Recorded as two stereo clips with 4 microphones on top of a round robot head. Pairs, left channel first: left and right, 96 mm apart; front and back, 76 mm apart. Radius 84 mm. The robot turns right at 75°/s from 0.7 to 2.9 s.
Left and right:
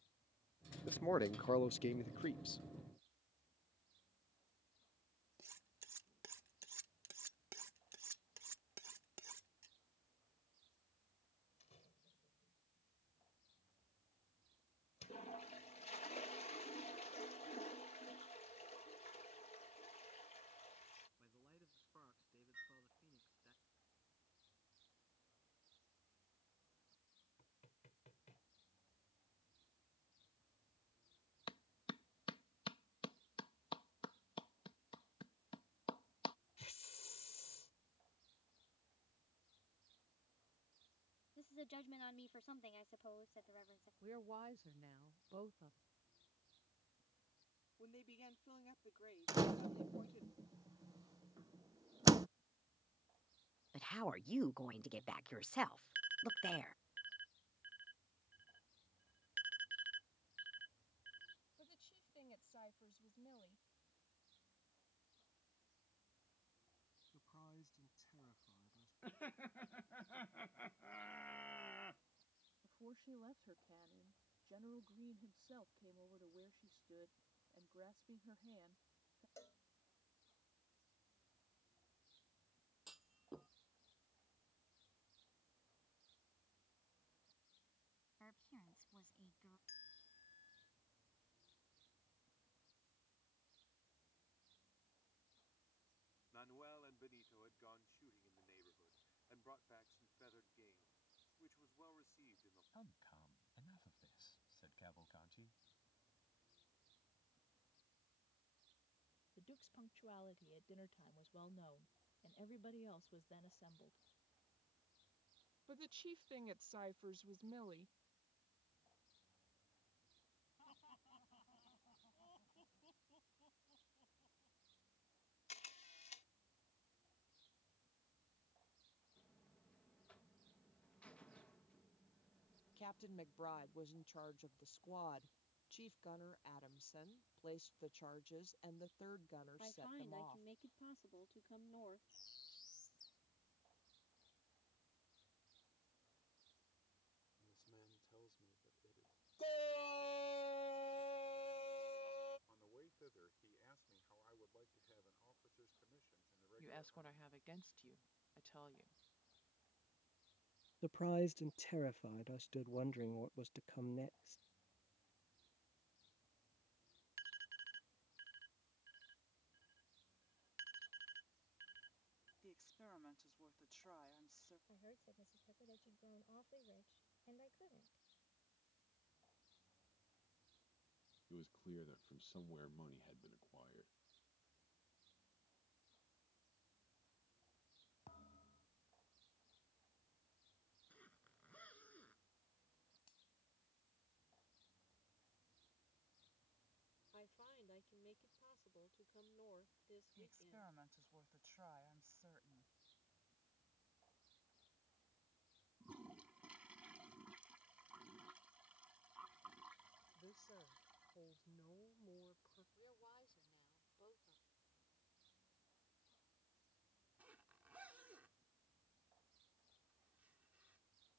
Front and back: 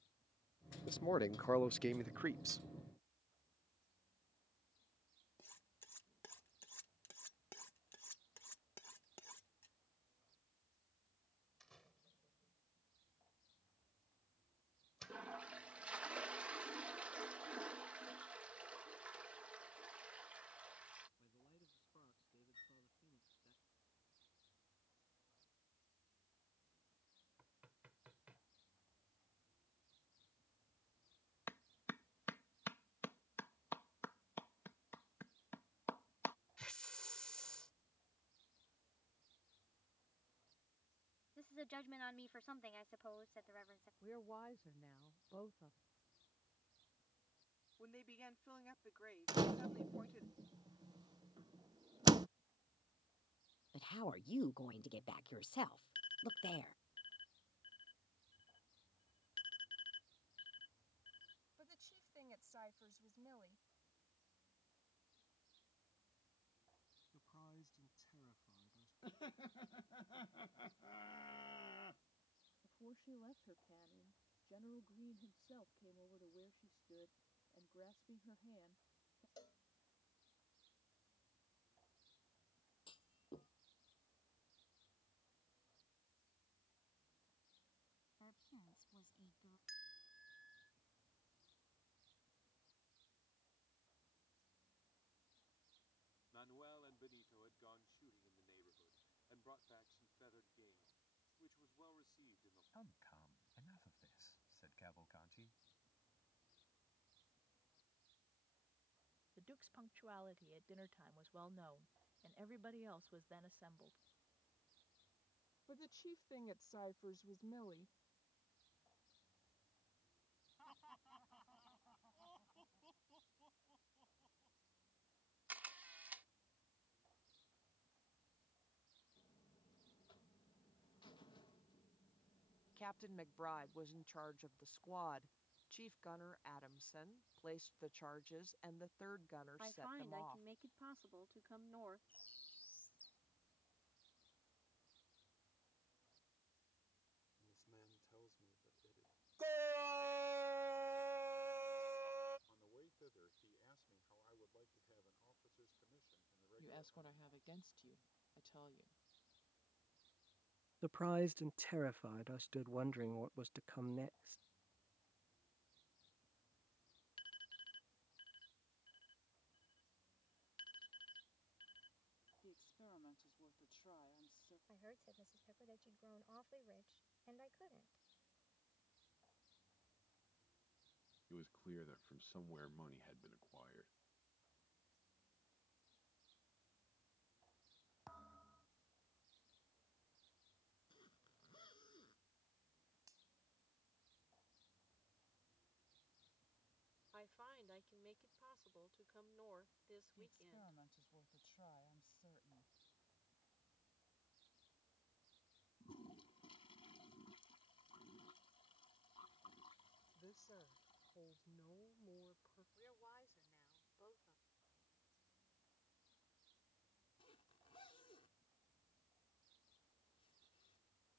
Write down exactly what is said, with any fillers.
This morning Carlos gave me the creeps. This is a judgment on me for something, I suppose, said the Reverend Secretary. We're wiser now, both of us. When they began filling up the grave, he suddenly pointed... But how are you going to get back yourself? Look there. But the chief thing at Cypher's was Millie. Surprised and terrified, I Before she left her canyon, General Green himself came over to where she stood, and grasping her hand... Her appearance was a girl... Manuel and Benito had gone shooting in the neighborhood and brought back some feathered game, which was well received in the... Come, come, enough of this, said Cavalcanti. The Duke's punctuality at dinner time was well known, and everybody else was then assembled. But the chief thing at Cypher's was Millie. Captain McBride was in charge of the squad. Chief Gunner Adamson placed the charges, and the third gunner I set them off. I can make it possible to come north. This man tells me that it is... On the way thither, he asked me how I would like to have an officer's commission in the regular... You ask what I have against you, I tell you. Surprised and terrified, I stood wondering what was to come next. The experiment is worth a try, I'm certain. I heard, said Missus Pepper, that you'd grown awfully rich, and I couldn't. It was clear that from somewhere money had been acquired. I find I can make it possible to come north this weekend. The experiment is worth a try, I'm certain. This earth holds no more perfect... We're wiser now, both of us.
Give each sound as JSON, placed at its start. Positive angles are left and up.
{"t": 0.9, "sound": "a man speaking", "azimuth_deg": 10}
{"t": 5.4, "sound": "cutlery clinking", "azimuth_deg": -50}
{"t": 11.6, "sound": "a door slam", "azimuth_deg": 85}
{"t": 15.0, "sound": "a toilet flushing", "azimuth_deg": 110}
{"t": 21.2, "sound": "a man speaking", "azimuth_deg": -15}
{"t": 22.5, "sound": "a flute", "azimuth_deg": -15}
{"t": 27.4, "sound": "knocking", "azimuth_deg": 105}
{"t": 31.5, "sound": "a clap", "azimuth_deg": 60}
{"t": 36.6, "sound": "a hiss", "azimuth_deg": 80}
{"t": 41.4, "sound": "a woman speaking", "azimuth_deg": 75}
{"t": 44.0, "sound": "a woman speaking", "azimuth_deg": -75}
{"t": 47.8, "sound": "a woman speaking", "azimuth_deg": 75}
{"t": 49.3, "sound": "a door slam", "azimuth_deg": -145}
{"t": 53.7, "sound": "a woman speaking", "azimuth_deg": 10}
{"t": 56.0, "sound": "an alarm", "azimuth_deg": -15}
{"t": 61.6, "sound": "a woman speaking", "azimuth_deg": 135}
{"t": 67.1, "sound": "a man speaking", "azimuth_deg": 35}
{"t": 69.0, "sound": "laughter", "azimuth_deg": 15}
{"t": 72.6, "sound": "a woman speaking", "azimuth_deg": -50}
{"t": 79.4, "sound": "a cowbell", "azimuth_deg": 30}
{"t": 82.9, "sound": "a clunk", "azimuth_deg": -5}
{"t": 88.2, "sound": "a woman speaking", "azimuth_deg": 15}
{"t": 89.7, "sound": "a bell", "azimuth_deg": 95}
{"t": 96.3, "sound": "a man speaking", "azimuth_deg": 30}
{"t": 102.7, "sound": "a man speaking", "azimuth_deg": 50}
{"t": 109.4, "sound": "a woman speaking", "azimuth_deg": 110}
{"t": 115.7, "sound": "a woman speaking", "azimuth_deg": -55}
{"t": 120.6, "sound": "laughter", "azimuth_deg": 85}
{"t": 125.5, "sound": "a camera shutter", "azimuth_deg": 110}
{"t": 129.2, "sound": "a buzzer", "azimuth_deg": 15}
{"t": 132.8, "sound": "a woman speaking", "azimuth_deg": 70}
{"t": 139.6, "sound": "a woman speaking", "azimuth_deg": 120}
{"t": 142.1, "sound": "a bird", "azimuth_deg": 60}
{"t": 147.4, "sound": "a man speaking", "azimuth_deg": 45}
{"t": 149.4, "sound": "a shout", "azimuth_deg": 120}
{"t": 152.5, "sound": "a man speaking", "azimuth_deg": 25}
{"t": 156.6, "sound": "a woman speaking", "azimuth_deg": 15}
{"t": 160.8, "sound": "a man speaking", "azimuth_deg": 115}
{"t": 167.2, "sound": "an alarm", "azimuth_deg": -30}
{"t": 172.4, "sound": "a woman speaking", "azimuth_deg": 5}
{"t": 174.7, "sound": "a woman speaking", "azimuth_deg": 100}
{"t": 181.3, "sound": "a man speaking", "azimuth_deg": 65}
{"t": 188.1, "sound": "a thud", "azimuth_deg": 90}
{"t": 190.9, "sound": "a zipper", "azimuth_deg": 15}
{"t": 193.1, "sound": "a finger snap", "azimuth_deg": 135}
{"t": 197.1, "sound": "a woman speaking", "azimuth_deg": 100}
{"t": 200.2, "sound": "a woman speaking", "azimuth_deg": -25}
{"t": 205.8, "sound": "a toilet flushing", "azimuth_deg": -15}
{"t": 210.2, "sound": "a woman speaking", "azimuth_deg": 40}
{"t": 212.8, "sound": "a woman speaking", "azimuth_deg": 60}
{"t": 217.2, "sound": "a zipper", "azimuth_deg": -15}